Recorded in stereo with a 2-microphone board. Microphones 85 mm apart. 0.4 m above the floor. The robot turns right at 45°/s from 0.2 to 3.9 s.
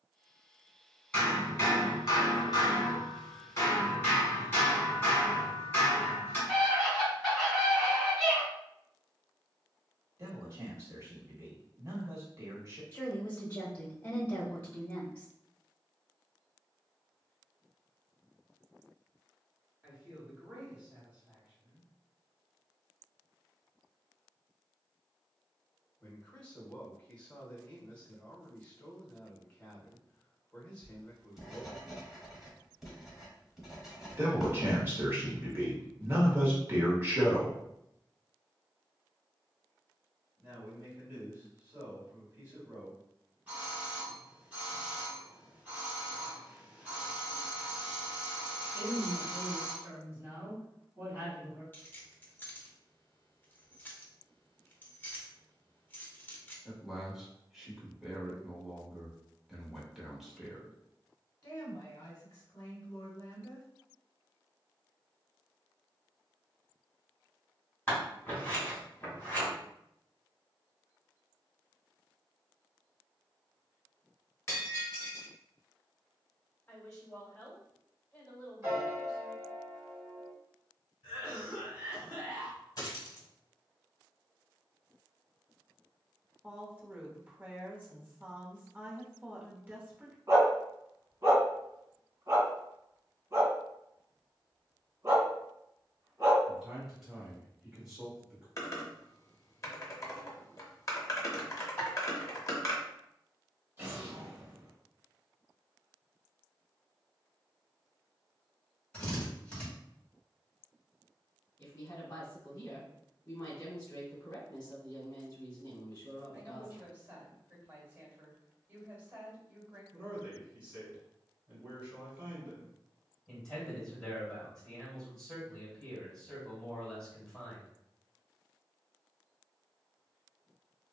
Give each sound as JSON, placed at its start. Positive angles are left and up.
{"t": 1.1, "sound": "hammering", "azimuth_deg": 25, "distance_m": 1.6}
{"t": 6.5, "sound": "a scream", "side_deg": 5, "distance_m": 1.7}
{"t": 10.2, "sound": "a man speaking", "side_deg": -35, "distance_m": 1.3}
{"t": 12.9, "sound": "a woman speaking", "side_deg": 25, "distance_m": 1.0}
{"t": 19.8, "sound": "a man speaking", "side_deg": -20, "distance_m": 1.3}
{"t": 26.0, "sound": "a man speaking", "side_deg": 15, "distance_m": 1.0}
{"t": 30.8, "sound": "writing", "side_deg": -5, "distance_m": 1.4}
{"t": 34.2, "sound": "a man speaking", "side_deg": -30, "distance_m": 0.9}
{"t": 40.4, "sound": "a man speaking", "side_deg": -25, "distance_m": 1.8}
{"t": 43.5, "sound": "a doorbell", "side_deg": -20, "distance_m": 1.2}
{"t": 48.7, "sound": "a woman speaking", "side_deg": -25, "distance_m": 1.8}
{"t": 51.7, "sound": "keys jangling", "side_deg": 20, "distance_m": 0.5}
{"t": 56.6, "sound": "a man speaking", "side_deg": -5, "distance_m": 1.1}
{"t": 61.4, "sound": "a woman speaking", "side_deg": 35, "distance_m": 1.0}
{"t": 67.9, "sound": "scissors", "side_deg": 25, "distance_m": 1.4}
{"t": 74.5, "sound": "breaking glass", "side_deg": 30, "distance_m": 0.9}
{"t": 76.7, "sound": "a woman speaking", "side_deg": 10, "distance_m": 1.5}
{"t": 78.6, "sound": "a piano", "side_deg": -30, "distance_m": 1.7}
{"t": 81.0, "sound": "a cough", "side_deg": -25, "distance_m": 1.7}
{"t": 82.8, "sound": "a dropped coin", "side_deg": 45, "distance_m": 0.8}
{"t": 86.4, "sound": "a woman speaking", "side_deg": -20, "distance_m": 0.8}
{"t": 90.3, "sound": "a dog barking", "side_deg": -40, "distance_m": 1.5}
{"t": 96.5, "sound": "a man speaking", "side_deg": 0, "distance_m": 1.5}
{"t": 98.6, "sound": "typing on a keyboard", "side_deg": 40, "distance_m": 0.7}
{"t": 101.8, "sound": "dishes clattering", "side_deg": 20, "distance_m": 1.2}
{"t": 103.8, "sound": "an explosion", "side_deg": -25, "distance_m": 0.9}
{"t": 108.9, "sound": "a drill", "side_deg": 15, "distance_m": 1.6}
{"t": 111.6, "sound": "a woman speaking", "side_deg": 35, "distance_m": 1.1}
{"t": 116.3, "sound": "a woman speaking", "side_deg": -20, "distance_m": 1.7}
{"t": 119.9, "sound": "a man speaking", "side_deg": -20, "distance_m": 2.0}
{"t": 123.3, "sound": "a man speaking", "side_deg": 10, "distance_m": 1.7}